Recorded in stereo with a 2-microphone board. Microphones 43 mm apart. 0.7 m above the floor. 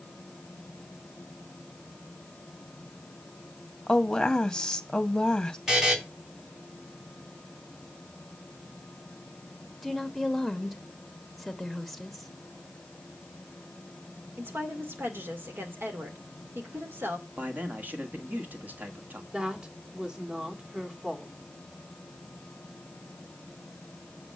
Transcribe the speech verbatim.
Alas, alas. "Do not be alarmed," said their hostess. In spite of his prejudice against Edward, he could himself. By then I should have been used to this type of talk. That was not her fault.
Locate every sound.
3.9 s a woman speaking: 10° left (ahead or behind), 1.3 m
5.7 s a buzzer: 10° right (ahead or behind), 3 m
9.8 s a woman speaking: centre (ahead or behind), 1.2 m
14.4 s a woman speaking: 60° right (ahead or behind), 2.5 m
17.4 s a man speaking: 45° right (ahead or behind), 1.9 m
19.3 s a woman speaking: 20° right (ahead or behind), 1.6 m